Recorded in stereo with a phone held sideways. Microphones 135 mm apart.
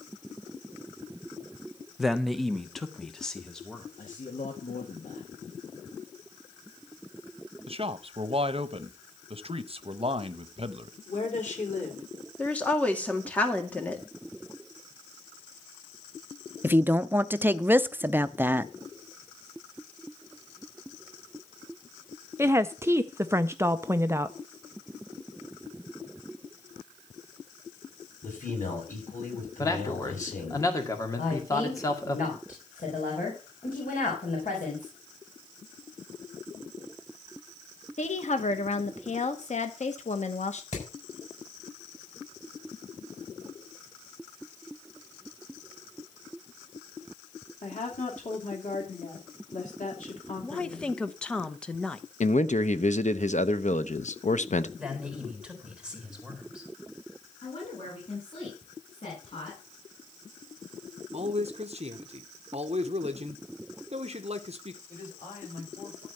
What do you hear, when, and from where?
2.0 s a man speaking: 5° right (ahead or behind), 0.6 m; by 3.9 s 5° left (ahead or behind), 2.5 m
4.0 s a man speaking: 75° left (ahead or behind), 1.5 m
7.7 s a man speaking: 45° right (ahead or behind), 0.7 m
11.1 s a woman speaking: 60° left (ahead or behind), 4 m
12.4 s a woman speaking: 10° left (ahead or behind), 2 m
16.6 s a woman speaking: 15° right (ahead or behind), 0.5 m
22.4 s a woman speaking: 20° right (ahead or behind), 0.5 m
28.2 s a man speaking: 65° left (ahead or behind), 7.5 m
29.6 s a man speaking: 25° left (ahead or behind), 2 m
31.2 s a woman speaking: 85° left, 4 m
38.0 s a woman speaking: 60° left (ahead or behind), 1.2 m
40.7 s hammering: 60° left (ahead or behind), 6.5 m
47.6 s a woman speaking: 65° left (ahead or behind), 3 m
50.4 s a woman speaking: 5° left (ahead or behind), 0.9 m
52.2 s a man speaking: 60° left (ahead or behind), 0.7 m
54.8 s a man speaking: 10° right (ahead or behind), 4 m
57.4 s a woman speaking: 50° left (ahead or behind), 5.5 m
61.1 s a man speaking: 50° right (ahead or behind), 0.9 m
64.9 s a man speaking: 70° left (ahead or behind), 8.5 m